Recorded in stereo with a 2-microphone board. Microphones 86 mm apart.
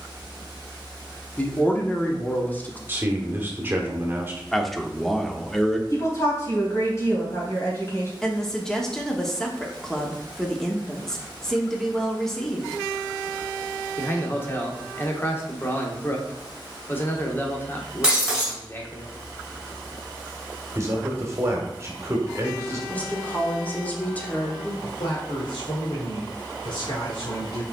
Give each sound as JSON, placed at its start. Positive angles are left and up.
{"t": 1.4, "sound": "a man speaking", "side_deg": 20, "distance_m": 1.1}
{"t": 2.9, "sound": "a man speaking", "side_deg": -25, "distance_m": 1.5}
{"t": 4.5, "sound": "a man speaking", "side_deg": 0, "distance_m": 0.8}
{"t": 5.9, "sound": "a woman speaking", "side_deg": 35, "distance_m": 3.5}
{"t": 8.2, "sound": "a woman speaking", "side_deg": 5, "distance_m": 1.1}
{"t": 14.0, "sound": "a man speaking", "side_deg": 25, "distance_m": 1.3}
{"t": 18.0, "sound": "breaking glass", "side_deg": -10, "distance_m": 2.5}
{"t": 20.8, "sound": "a man speaking", "side_deg": -30, "distance_m": 1.4}
{"t": 22.9, "sound": "a woman speaking", "side_deg": 20, "distance_m": 1.5}
{"t": 24.8, "sound": "a man speaking", "side_deg": 60, "distance_m": 1.8}